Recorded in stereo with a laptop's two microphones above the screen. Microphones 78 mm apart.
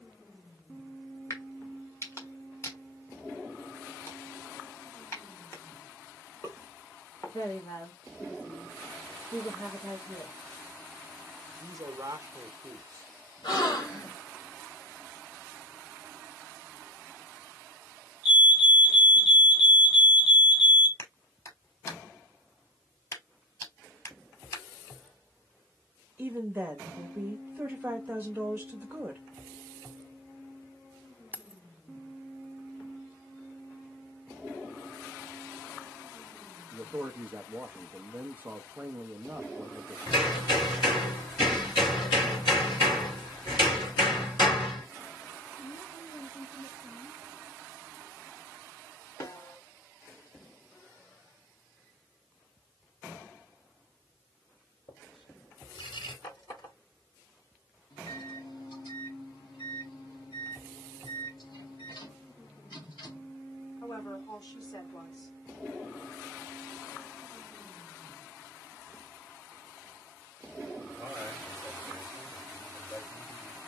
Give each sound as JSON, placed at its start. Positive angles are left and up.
{"t": 1.3, "sound": "a crack", "side_deg": 35, "distance_m": 1.4}
{"t": 7.3, "sound": "a woman speaking", "side_deg": 50, "distance_m": 1.6}
{"t": 11.6, "sound": "a man speaking", "side_deg": -45, "distance_m": 1.1}
{"t": 13.4, "sound": "a gasp", "side_deg": 70, "distance_m": 1.9}
{"t": 18.2, "sound": "a fire alarm", "side_deg": -10, "distance_m": 1.3}
{"t": 21.0, "sound": "a clap", "side_deg": 40, "distance_m": 3.0}
{"t": 26.2, "sound": "a woman speaking", "side_deg": -20, "distance_m": 1.1}
{"t": 31.3, "sound": "keys jangling", "side_deg": -15, "distance_m": 0.5}
{"t": 36.7, "sound": "a man speaking", "side_deg": -25, "distance_m": 0.7}
{"t": 40.1, "sound": "hammering", "side_deg": 80, "distance_m": 3.5}
{"t": 45.6, "sound": "a woman speaking", "side_deg": 35, "distance_m": 1.1}
{"t": 49.2, "sound": "a snare drum", "side_deg": 45, "distance_m": 2.0}
{"t": 54.9, "sound": "writing", "side_deg": 80, "distance_m": 3.5}
{"t": 56.2, "sound": "a running tap", "side_deg": 65, "distance_m": 2.5}
{"t": 57.9, "sound": "a microwave", "side_deg": 80, "distance_m": 1.5}
{"t": 63.8, "sound": "a woman speaking", "side_deg": 55, "distance_m": 2.0}
{"t": 70.8, "sound": "a man speaking", "side_deg": 85, "distance_m": 3.5}